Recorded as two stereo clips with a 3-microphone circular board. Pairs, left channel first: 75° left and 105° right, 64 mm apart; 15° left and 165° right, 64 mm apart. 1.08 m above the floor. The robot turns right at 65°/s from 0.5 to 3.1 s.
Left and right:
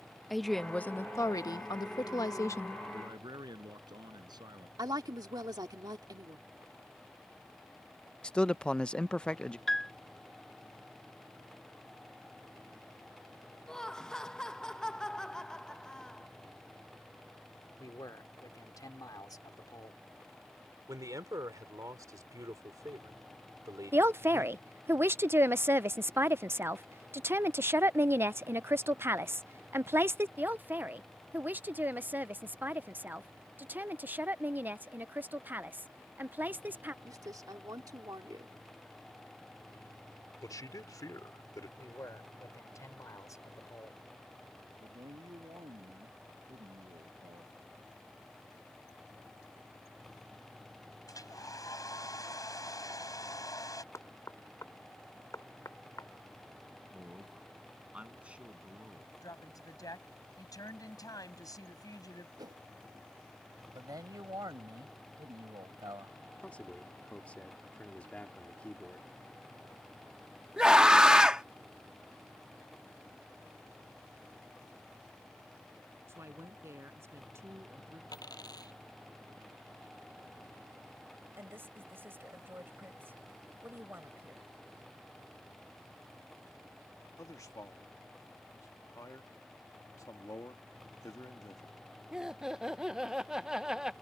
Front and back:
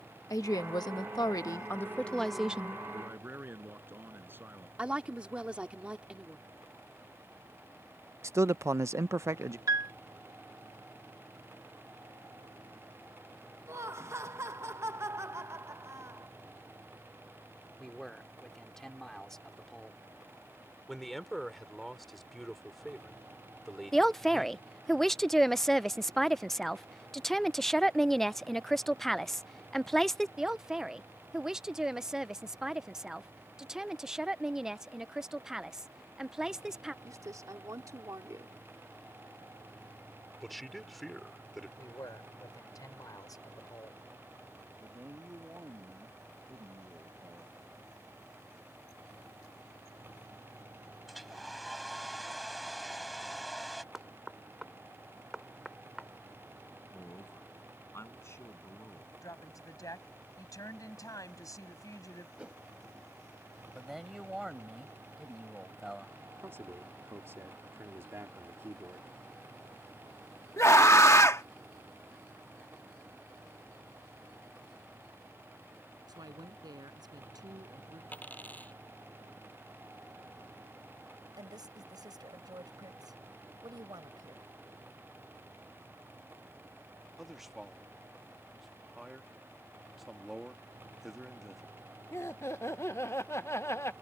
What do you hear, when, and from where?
0.3 s a woman speaking: 15° right; by 2.8 s 135° left
2.9 s a man speaking: 120° right; by 4.7 s 105° right
4.8 s a woman speaking: 90° right
8.2 s a man speaking: 150° left
9.7 s a piano: 160° left
13.7 s laughter: 155° left
17.8 s a man speaking: 100° left
20.9 s a man speaking: 75° right
23.9 s a man speaking: 70° right
30.4 s a man speaking: 95° right
37.0 s a woman speaking: 130° right
40.4 s a man speaking: 105° left
41.8 s a man speaking: 40° left
44.8 s a man speaking: 105° right
51.1 s a hair dryer: 105° left
53.9 s knocking: 110° left
56.9 s a man speaking: 35° right
59.2 s a woman speaking: 45° left
62.4 s a whoosh: 90° right
63.8 s a man speaking: 75° right
66.4 s a man speaking: 145° left
70.6 s a scream: 25° right
76.1 s a woman speaking: 155° right
78.1 s a dropped coin: 80° left
81.4 s a woman speaking: 165° right
87.2 s a man speaking: 110° left
92.1 s laughter: 25° right